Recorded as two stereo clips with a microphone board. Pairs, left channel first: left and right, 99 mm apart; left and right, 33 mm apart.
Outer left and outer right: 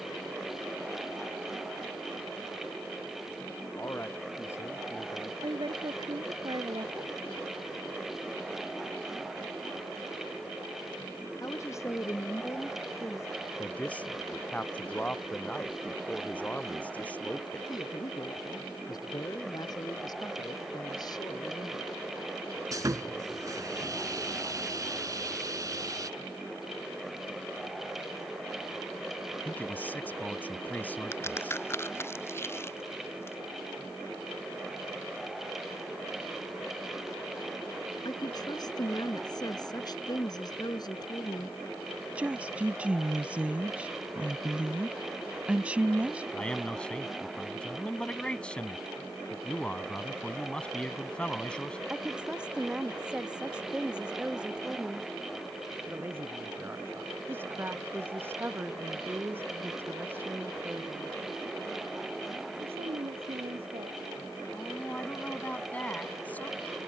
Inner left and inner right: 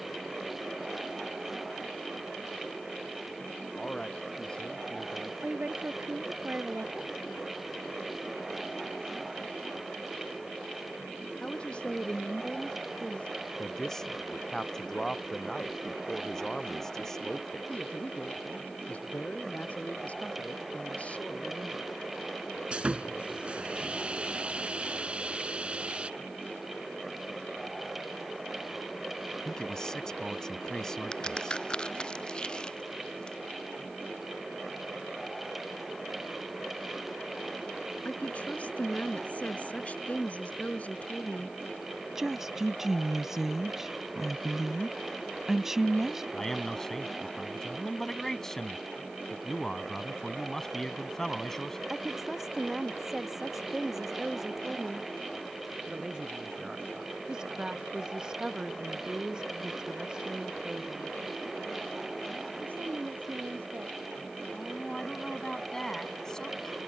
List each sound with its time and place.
3.8 s a man speaking: 25° left (ahead or behind)
5.4 s a woman speaking: 50° right (ahead or behind)
11.4 s a woman speaking: 30° left (ahead or behind)
13.6 s a man speaking: 15° left (ahead or behind)
17.7 s a man speaking: 40° left (ahead or behind)
22.7 s sawing: 35° right (ahead or behind)
29.4 s a man speaking: 20° left (ahead or behind)
31.1 s a crack: 25° left (ahead or behind)
38.0 s a woman speaking: 45° left (ahead or behind)
42.1 s a woman speaking: 15° right (ahead or behind)
46.3 s a man speaking: 10° left (ahead or behind)
51.9 s a woman speaking: 10° right (ahead or behind)
55.9 s a man speaking: 20° right (ahead or behind)
57.3 s a woman speaking: 20° right (ahead or behind)
62.6 s a woman speaking: 75° right (ahead or behind)
64.5 s a woman speaking: 15° left (ahead or behind)